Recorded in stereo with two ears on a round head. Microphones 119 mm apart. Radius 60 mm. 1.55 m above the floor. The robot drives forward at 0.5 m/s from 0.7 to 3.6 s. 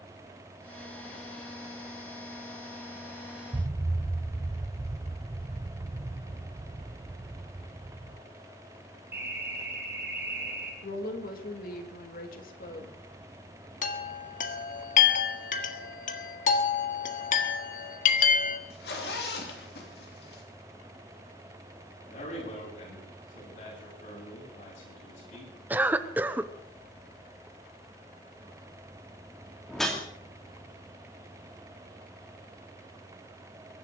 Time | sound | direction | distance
3.5 | an explosion | 35° right (ahead or behind) | 0.5 m
9.1 | an alarm | 15° right (ahead or behind) | 3 m
10.8 | a woman speaking | 70° left (ahead or behind) | 2.5 m
13.8 | a chime | 60° left (ahead or behind) | 1.6 m
18.7 | a zipper | 85° left | 3 m
22.1 | a man speaking | 65° left (ahead or behind) | 9.5 m
25.7 | a cough | 10° right (ahead or behind) | 0.9 m
29.7 | a whoosh | 5° left (ahead or behind) | 2.5 m